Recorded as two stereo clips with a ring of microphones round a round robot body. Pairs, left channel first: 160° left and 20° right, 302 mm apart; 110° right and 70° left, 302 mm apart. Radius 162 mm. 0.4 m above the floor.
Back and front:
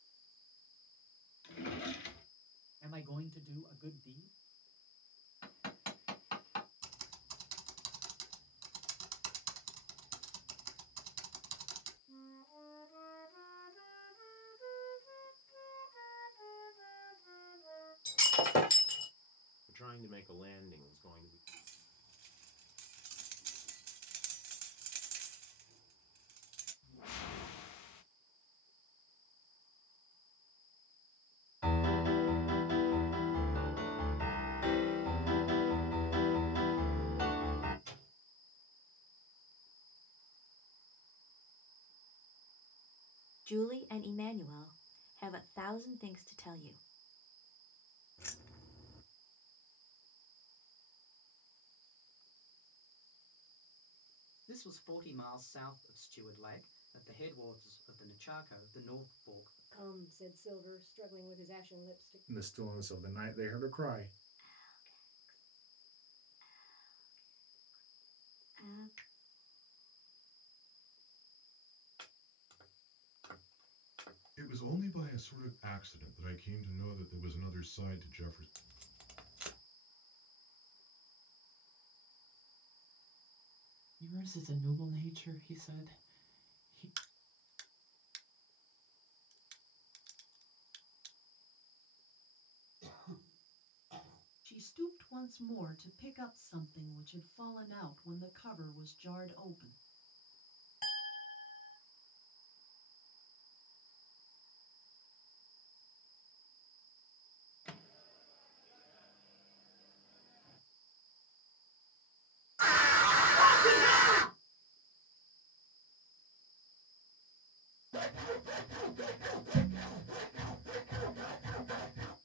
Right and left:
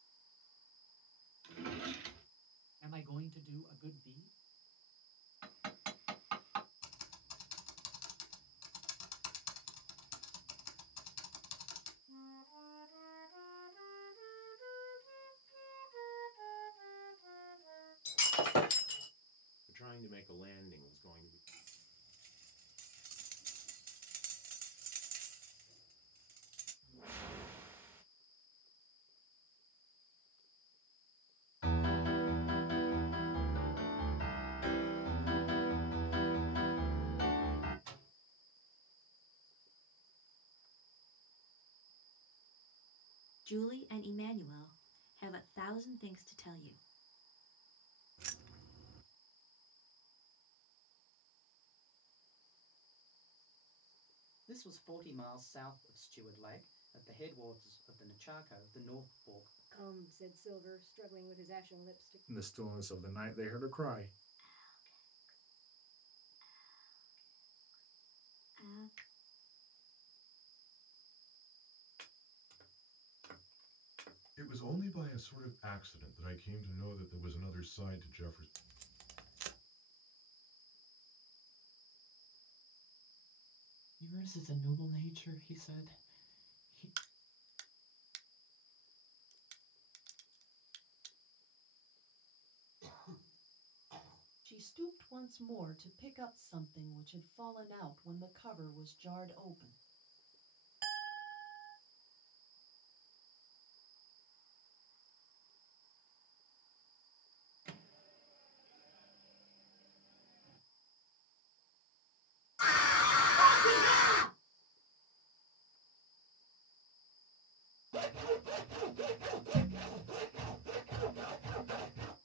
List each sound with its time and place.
1.4 s a drawer: 110° left, 1.0 m
2.8 s a man speaking: 55° left, 1.7 m
5.4 s hammering: 80° left, 2 m
6.8 s typing on a keyboard: 75° right, 0.8 m
12.1 s a flute: 75° left, 1.0 m
18.1 s breaking glass: 140° right, 1.8 m
19.7 s a man speaking: 125° right, 1.0 m
21.5 s cutlery clinking: 5° left, 0.8 m
26.8 s a whoosh: 150° left, 0.6 m
31.6 s a piano: 120° right, 2 m
37.9 s a microwave: 45° left, 2.5 m
43.5 s a woman speaking: 120° right, 0.9 m
48.2 s keys jangling: 75° left, 0.6 m
54.5 s a man speaking: 175° left, 1.2 m
59.7 s a woman speaking: 35° left, 1.0 m
62.3 s a man speaking: 25° right, 1.2 m
64.4 s whispering: 155° right, 1.6 m
69.0 s a finger snap: 55° left, 1.4 m
72.0 s chopping: 40° left, 1.5 m
74.4 s a man speaking: 155° right, 2.5 m
78.5 s tape being pulled: 65° left, 0.8 m
84.0 s a woman speaking: 100° right, 1.3 m
87.0 s a crack: 35° left, 0.7 m
92.8 s throat clearing: 45° left, 1.5 m
94.5 s a woman speaking: 135° left, 1.5 m
100.8 s a clink: 95° left, 1.3 m
107.7 s a microwave: 75° left, 0.7 m
112.6 s a scream: 105° right, 1.7 m
117.9 s scissors: 40° left, 2.5 m